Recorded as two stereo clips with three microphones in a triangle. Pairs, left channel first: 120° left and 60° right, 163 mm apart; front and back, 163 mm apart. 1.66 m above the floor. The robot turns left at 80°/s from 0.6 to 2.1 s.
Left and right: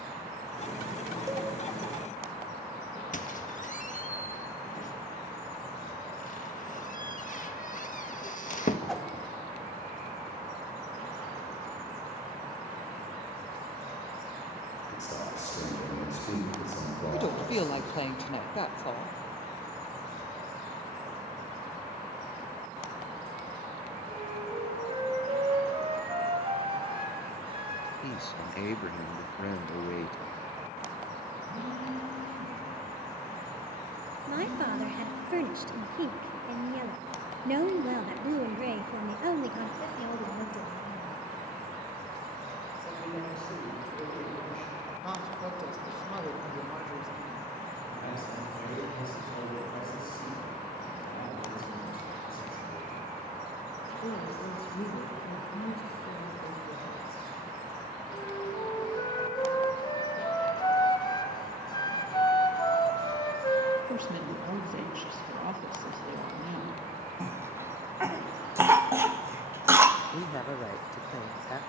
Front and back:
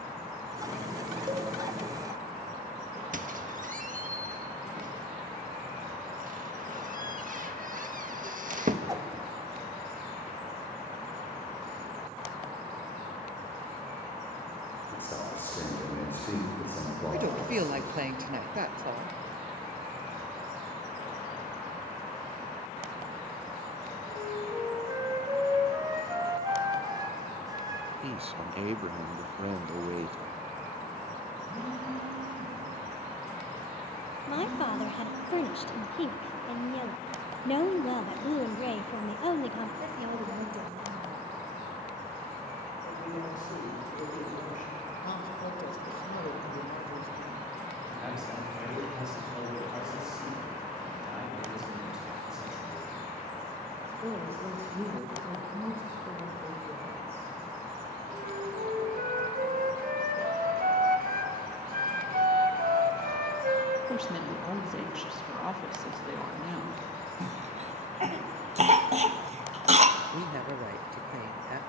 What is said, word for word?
I don't feel like playing tonight, that's all. Peace on Abraham the friend await. My father had it furnished in pink and yellow, knowing well that blue and gray form the only color. Bessie Alden looked at me odd. What we never see, Avery's Russian. Tom's protest was smothered under Marjorie's hand. Perhaps that fairy has fulfilled the Christ's season and died amidst an attack of such joy. Scores less readers than Count selected the best. Horsemen were always anxious for office as they are now. We have a right to claim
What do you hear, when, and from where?
1.3 s a cowbell: 125° right, 2.0 m; by 1.5 s 145° right, 2.0 m
3.1 s a squeak: 150° left, 1.6 m
8.9 s a whoosh: 155° right, 1.3 m
14.9 s a man speaking: 75° left, 4.5 m
17.1 s a woman speaking: 170° left, 0.9 m
24.1 s a flute: 115° right, 4 m
28.0 s a man speaking: 125° left, 0.5 m
31.5 s a phone buzzing: 95° right, 3.5 m
34.3 s a woman speaking: 50° right, 1.1 m
39.8 s a woman speaking: 155° left, 2.5 m
42.9 s a man speaking: 35° left, 7.5 m
45.0 s a man speaking: 25° left, 3 m
47.9 s a man speaking: 95° left, 9 m
53.9 s a woman speaking: 105° left, 2.5 m
58.1 s a flute: straight behind, 3 m
63.9 s a woman speaking: 95° right, 2 m
67.2 s a cough: 135° right, 1.1 m
70.1 s a man speaking: 170° right, 0.7 m